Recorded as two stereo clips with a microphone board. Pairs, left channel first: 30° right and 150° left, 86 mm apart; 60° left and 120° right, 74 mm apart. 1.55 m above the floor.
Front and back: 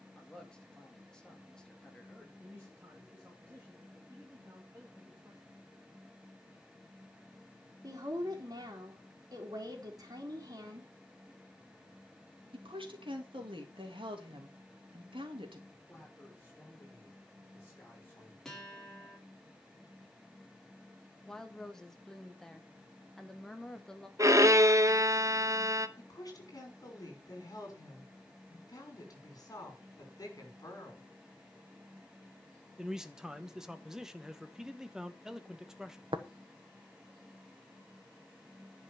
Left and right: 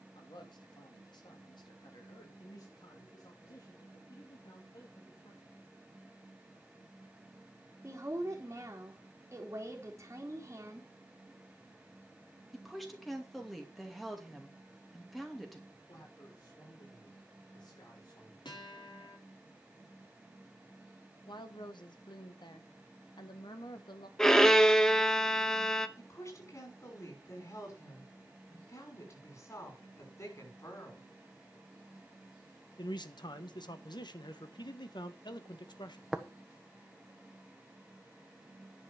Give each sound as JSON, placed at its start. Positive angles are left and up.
{"t": 0.1, "sound": "a man speaking", "azimuth_deg": 50, "distance_m": 3.5}
{"t": 2.4, "sound": "a man speaking", "azimuth_deg": 85, "distance_m": 3.0}
{"t": 7.8, "sound": "a woman speaking", "azimuth_deg": -175, "distance_m": 3.0}
{"t": 12.5, "sound": "a woman speaking", "azimuth_deg": 150, "distance_m": 3.0}
{"t": 15.7, "sound": "a man speaking", "azimuth_deg": 35, "distance_m": 4.5}
{"t": 18.4, "sound": "a guitar", "azimuth_deg": 55, "distance_m": 3.5}
{"t": 21.3, "sound": "a woman speaking", "azimuth_deg": 55, "distance_m": 1.5}
{"t": 24.2, "sound": "a violin", "azimuth_deg": 140, "distance_m": 0.8}
{"t": 26.0, "sound": "a woman speaking", "azimuth_deg": 15, "distance_m": 5.5}
{"t": 32.8, "sound": "a man speaking", "azimuth_deg": 65, "distance_m": 1.2}
{"t": 36.1, "sound": "tapping", "azimuth_deg": 155, "distance_m": 1.0}